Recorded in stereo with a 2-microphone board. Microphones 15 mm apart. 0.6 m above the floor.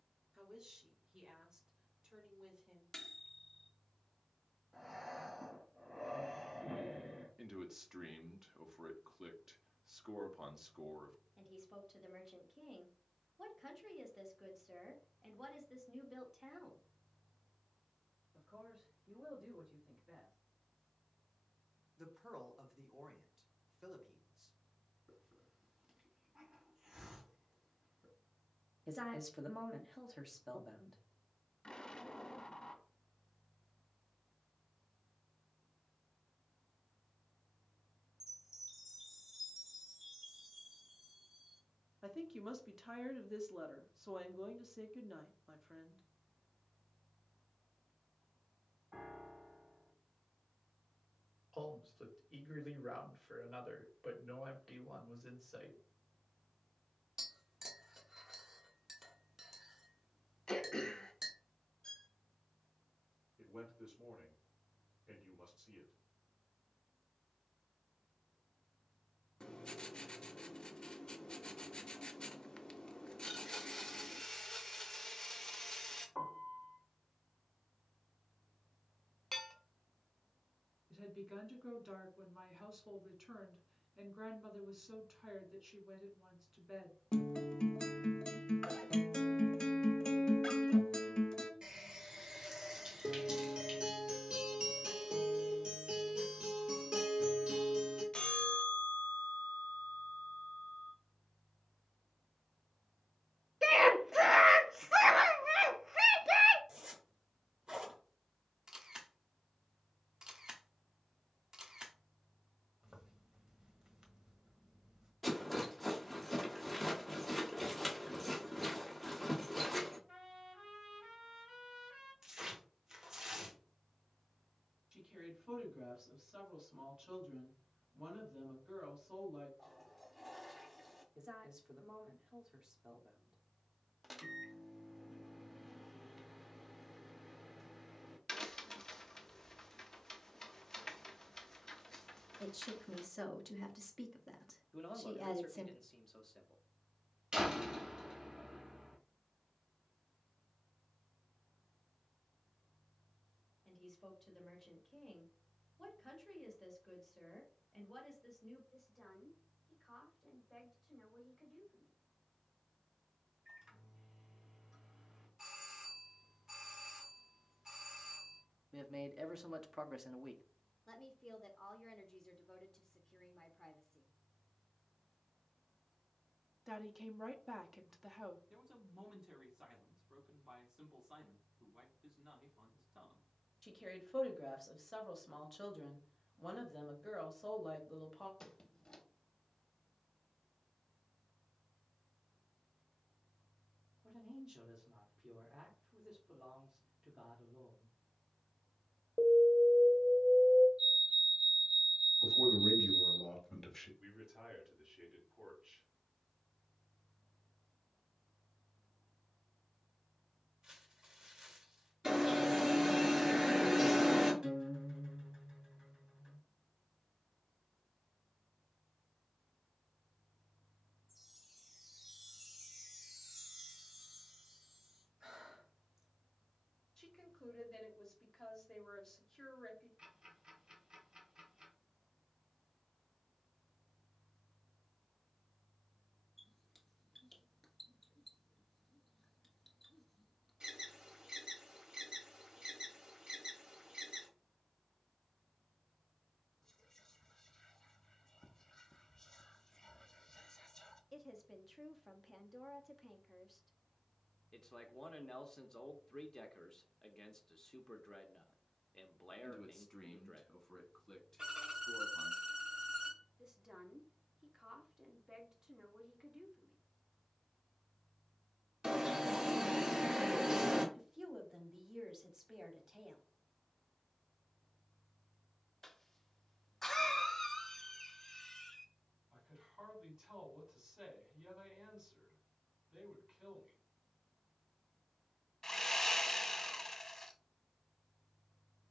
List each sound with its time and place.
0.3 s a woman speaking: 50° right (ahead or behind), 1.8 m; by 2.8 s 55° right (ahead or behind), 1.7 m
2.9 s a microwave: 30° left (ahead or behind), 0.6 m
4.7 s breathing: 10° right (ahead or behind), 1.5 m
7.4 s a man speaking: 30° right (ahead or behind), 0.7 m
11.4 s a woman speaking: 20° right (ahead or behind), 1.3 m
18.3 s a man speaking: 45° right (ahead or behind), 1.8 m
22.0 s a man speaking: 20° right (ahead or behind), 1.1 m
25.1 s a hiss: 60° right (ahead or behind), 2 m
28.9 s a woman speaking: 5° left (ahead or behind), 1.0 m
31.6 s an explosion: 65° left (ahead or behind), 0.7 m
38.2 s a chime: 30° right (ahead or behind), 1.8 m
42.0 s a woman speaking: 25° right (ahead or behind), 0.6 m
48.9 s a piano: 35° right (ahead or behind), 1.6 m
51.5 s a man speaking: 15° right (ahead or behind), 1.8 m
57.2 s tapping: 25° right (ahead or behind), 0.8 m
60.5 s throat clearing: 60° left (ahead or behind), 0.6 m
61.8 s a violin: 45° left (ahead or behind), 0.6 m
63.4 s a man speaking: 65° right (ahead or behind), 2.5 m
69.4 s writing: 80° left, 0.5 m
73.2 s a blender: 40° left (ahead or behind), 1.1 m
76.2 s a piano: 10° left (ahead or behind), 1.2 m
79.3 s dishes clattering: 25° left (ahead or behind), 0.9 m
80.9 s a woman speaking: 30° right (ahead or behind), 1.4 m
87.1 s a guitar: 65° left (ahead or behind), 0.6 m
91.6 s a running tap: 55° right (ahead or behind), 1.4 m
93.0 s a guitar: 70° right (ahead or behind), 2 m
98.1 s a bell: 85° left, 0.7 m
103.6 s a scream: 20° right (ahead or behind), 0.6 m
106.7 s a zipper: 75° right (ahead or behind), 2.0 m
108.7 s a camera shutter: 55° right (ahead or behind), 0.7 m
112.8 s a zipper: 55° right (ahead or behind), 1.1 m
115.2 s a rattle: 5° left (ahead or behind), 1.6 m
120.1 s a trumpet: 65° right (ahead or behind), 2.5 m
122.2 s tearing paper: 40° right (ahead or behind), 1.1 m
124.9 s a woman speaking: 60° right (ahead or behind), 2.5 m
129.6 s a toilet flushing: 10° right (ahead or behind), 0.7 m
131.2 s a woman speaking: 60° right (ahead or behind), 1.2 m
134.0 s a microwave: 10° right (ahead or behind), 0.6 m
138.3 s a crack: 35° left (ahead or behind), 0.7 m
142.4 s a woman speaking: centre (ahead or behind), 0.8 m
144.7 s a man speaking: 30° left (ahead or behind), 0.7 m
147.3 s a door slam: 75° right (ahead or behind), 1.8 m
153.7 s a woman speaking: 15° left (ahead or behind), 1.7 m
158.7 s a woman speaking: 10° left (ahead or behind), 1.8 m
163.4 s a microwave: 60° right (ahead or behind), 2.5 m
165.4 s a doorbell: 35° right (ahead or behind), 1.2 m
168.7 s a man speaking: 25° right (ahead or behind), 0.6 m
170.9 s a woman speaking: 35° left (ahead or behind), 0.6 m
176.7 s a woman speaking: 15° right (ahead or behind), 0.5 m
178.5 s a man speaking: 45° right (ahead or behind), 1.3 m
183.6 s a woman speaking: 5° left (ahead or behind), 0.9 m
188.4 s a squeak: 50° left (ahead or behind), 0.6 m
194.0 s a man speaking: 60° right (ahead or behind), 1.2 m
199.2 s an alarm: 5° right (ahead or behind), 0.7 m
200.8 s a fire alarm: 45° right (ahead or behind), 2.5 m
202.2 s a man speaking: 25° left (ahead or behind), 1.5 m
204.0 s a man speaking: 55° right (ahead or behind), 2 m
210.6 s crumpling: 60° right (ahead or behind), 2 m
212.0 s an alarm: 40° right (ahead or behind), 2 m
214.4 s a guitar: 80° right, 2.5 m
221.1 s a chime: 20° right (ahead or behind), 1.0 m
225.2 s breathing: 45° right (ahead or behind), 1.1 m
227.0 s a woman speaking: 35° left (ahead or behind), 1.4 m
230.0 s ticking: 70° right (ahead or behind), 2 m
236.4 s a squeak: 10° left (ahead or behind), 1.2 m
240.6 s an alarm: 70° right (ahead or behind), 1.8 m
246.6 s whispering: 35° left (ahead or behind), 0.7 m
251.1 s a woman speaking: 5° right (ahead or behind), 0.6 m
254.5 s a man speaking: 30° left (ahead or behind), 0.6 m
259.4 s a man speaking: 30° left (ahead or behind), 1.1 m
261.4 s a violin: 85° right, 1.4 m
263.4 s a woman speaking: 40° right (ahead or behind), 1.0 m
268.8 s an alarm: 65° right (ahead or behind), 1.0 m
270.9 s a woman speaking: 40° right (ahead or behind), 1.2 m
275.8 s a cough: 30° left (ahead or behind), 0.9 m
279.3 s a man speaking: 60° right (ahead or behind), 3 m
285.6 s sawing: 20° left (ahead or behind), 0.7 m